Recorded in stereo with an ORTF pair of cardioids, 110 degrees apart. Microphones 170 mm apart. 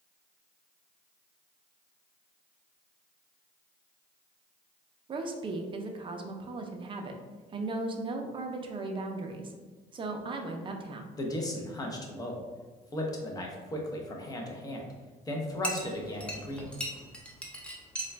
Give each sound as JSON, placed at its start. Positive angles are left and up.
{"t": 5.1, "sound": "a woman speaking", "azimuth_deg": -30, "distance_m": 0.5}
{"t": 11.2, "sound": "a man speaking", "azimuth_deg": 20, "distance_m": 0.8}
{"t": 15.6, "sound": "a clink", "azimuth_deg": 5, "distance_m": 0.7}